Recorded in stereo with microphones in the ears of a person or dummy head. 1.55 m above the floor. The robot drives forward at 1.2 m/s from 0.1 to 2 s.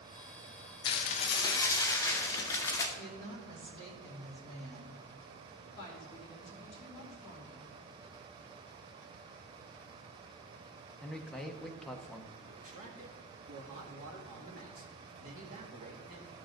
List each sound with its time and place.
0.8 s dishes clattering: 30° left (ahead or behind), 0.8 m; by 2.9 s 15° left (ahead or behind), 1.3 m
3.0 s a woman speaking: 40° right (ahead or behind), 3 m
5.6 s a woman speaking: 30° left (ahead or behind), 3 m
11.0 s a man speaking: centre (ahead or behind), 0.9 m
12.5 s a man speaking: 50° right (ahead or behind), 2 m